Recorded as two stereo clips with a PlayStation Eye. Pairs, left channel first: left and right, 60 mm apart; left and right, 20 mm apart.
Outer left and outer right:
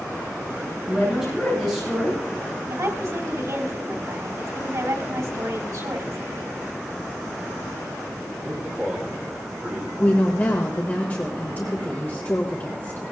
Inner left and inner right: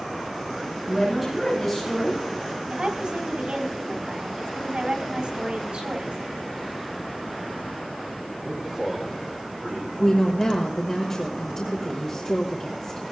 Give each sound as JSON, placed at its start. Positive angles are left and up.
{"t": 0.9, "sound": "a woman speaking", "side_deg": -15, "distance_m": 8.0}
{"t": 2.7, "sound": "a woman speaking", "side_deg": -65, "distance_m": 3.0}
{"t": 8.4, "sound": "a man speaking", "side_deg": -25, "distance_m": 5.0}
{"t": 10.0, "sound": "a woman speaking", "side_deg": 30, "distance_m": 1.3}